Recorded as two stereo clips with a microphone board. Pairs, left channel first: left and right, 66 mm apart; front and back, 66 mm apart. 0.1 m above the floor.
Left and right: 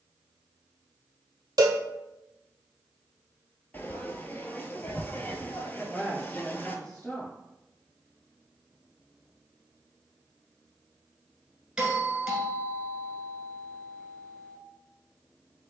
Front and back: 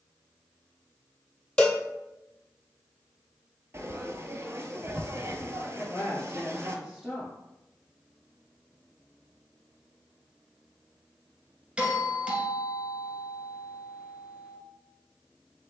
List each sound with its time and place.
1.6 s a cowbell: 70° right, 0.6 m
3.7 s frying: 145° left, 0.5 m
5.8 s a woman speaking: 100° left, 1.4 m
11.8 s a doorbell: 150° right, 1.5 m